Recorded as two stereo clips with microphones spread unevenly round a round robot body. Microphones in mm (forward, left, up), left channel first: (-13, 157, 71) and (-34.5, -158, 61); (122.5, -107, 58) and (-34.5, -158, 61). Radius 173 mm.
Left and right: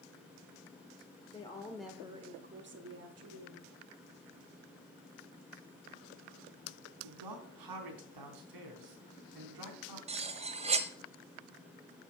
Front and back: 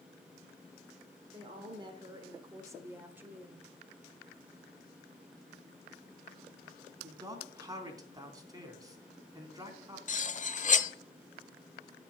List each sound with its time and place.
1.3 s a woman speaking: 150° left, 1.6 m; by 3.7 s 80° right, 2.5 m
7.0 s a man speaking: 95° right, 3.5 m
10.1 s cutlery clinking: 25° right, 1.0 m